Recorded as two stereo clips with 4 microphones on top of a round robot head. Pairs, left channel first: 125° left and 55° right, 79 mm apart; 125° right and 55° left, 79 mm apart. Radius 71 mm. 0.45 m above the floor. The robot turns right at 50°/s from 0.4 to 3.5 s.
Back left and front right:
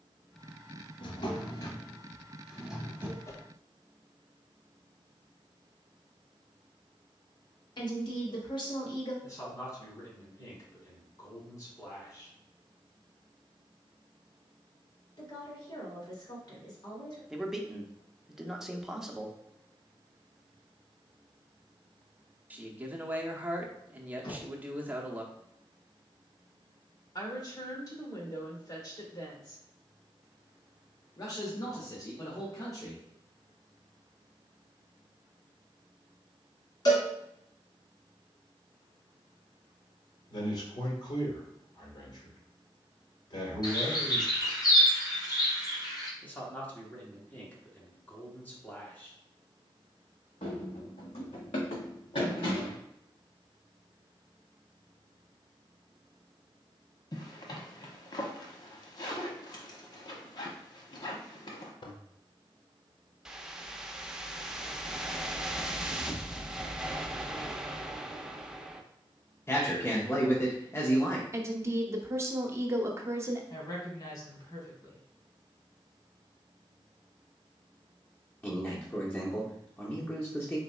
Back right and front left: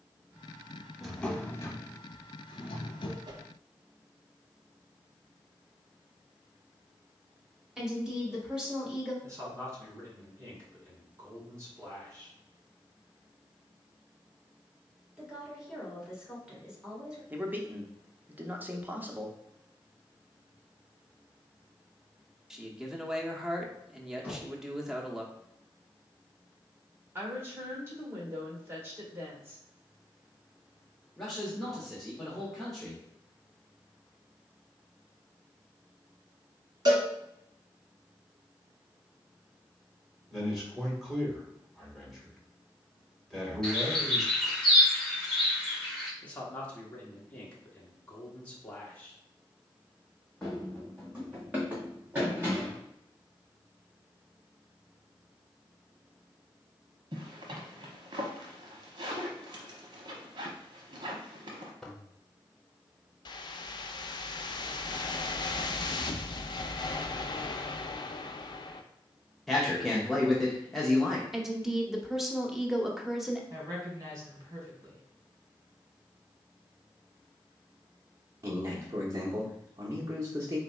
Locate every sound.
1.0 s a drawer: 140° left, 0.8 m; by 3.2 s 115° right, 0.8 m
3.3 s a whoosh: 75° left, 0.6 m; by 3.4 s 85° left, 0.6 m
7.8 s a woman speaking: 135° left, 1.8 m
9.2 s a man speaking: 95° left, 2 m
15.2 s a woman speaking: 130° left, 2.0 m
17.3 s a man speaking: 25° left, 0.8 m
22.5 s a man speaking: 20° right, 0.9 m
24.2 s knocking: 125° left, 2 m
27.1 s a woman speaking: 105° left, 1.6 m
31.2 s a man speaking: 145° left, 1.3 m
36.9 s a cowbell: 95° left, 1.8 m
40.3 s a man speaking: 140° left, 1.6 m
43.6 s a bird: 145° left, 1.8 m
46.2 s a man speaking: 175° left, 1.4 m
50.4 s running footsteps: 150° left, 1.0 m; by 52.8 s 115° left, 2.5 m
57.1 s a zipper: 90° left, 0.7 m
61.8 s a toilet flushing: 150° left, 0.6 m
63.2 s a whoosh: 135° right, 0.5 m
69.5 s a man speaking: 150° left, 1.0 m
71.3 s a woman speaking: 30° right, 0.9 m
73.5 s a woman speaking: 100° left, 2.5 m
78.4 s a man speaking: 75° left, 0.9 m